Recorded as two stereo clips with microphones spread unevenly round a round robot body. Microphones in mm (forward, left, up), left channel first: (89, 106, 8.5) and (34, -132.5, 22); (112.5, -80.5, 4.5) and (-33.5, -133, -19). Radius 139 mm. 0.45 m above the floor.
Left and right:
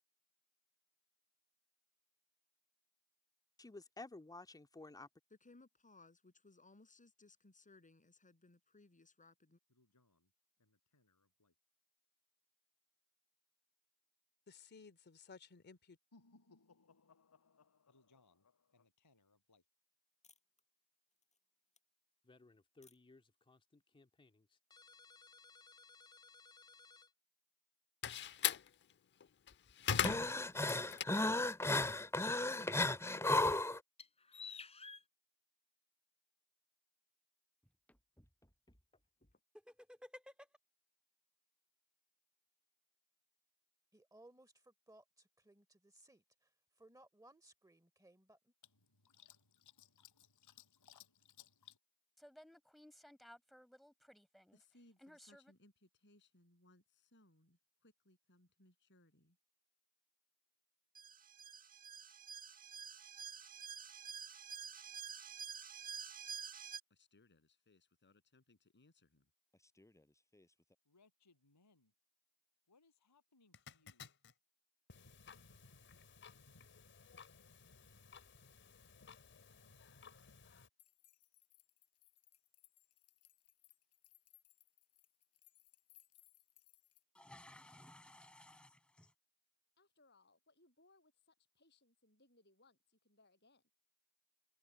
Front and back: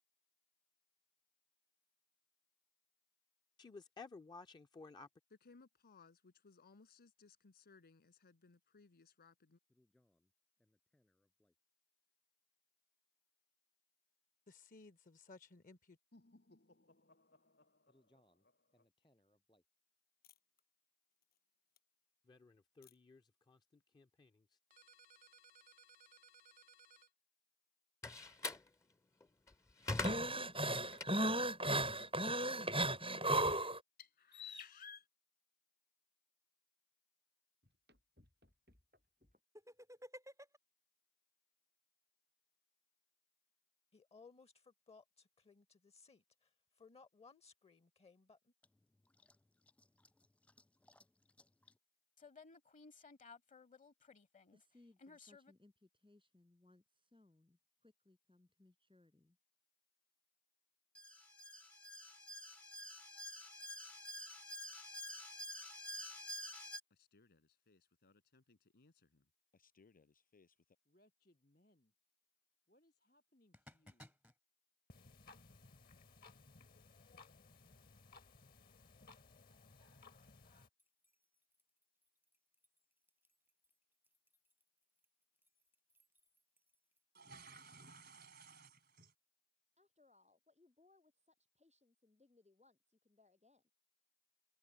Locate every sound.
3.6 s a woman speaking: 50° left
5.3 s a woman speaking: 20° left
9.7 s a man speaking: 105° left
14.5 s a woman speaking: 55° left
16.1 s laughter: 60° left
17.9 s a man speaking: 90° left
20.2 s a camera shutter: 15° left
22.2 s a man speaking: 65° left
24.7 s a ringtone: 150° left
28.0 s a door slam: 100° left
30.0 s breathing: 155° left
34.0 s a bird: 10° left
37.6 s running footsteps: 165° left; by 39.4 s 140° left
39.5 s laughter: 170° left
43.9 s a woman speaking: 30° right
48.6 s a splash: 105° left
52.2 s a woman speaking: 15° right
54.5 s a woman speaking: 130° left
61.0 s an alarm: 65° right
66.9 s a man speaking: 35° left
69.5 s a man speaking: straight ahead
70.8 s a man speaking: 75° left
73.5 s a zipper: 115° left
74.9 s ticking: 55° left
80.8 s keys jangling: 115° left
87.2 s a toilet flushing: 165° left
89.8 s a woman speaking: 130° left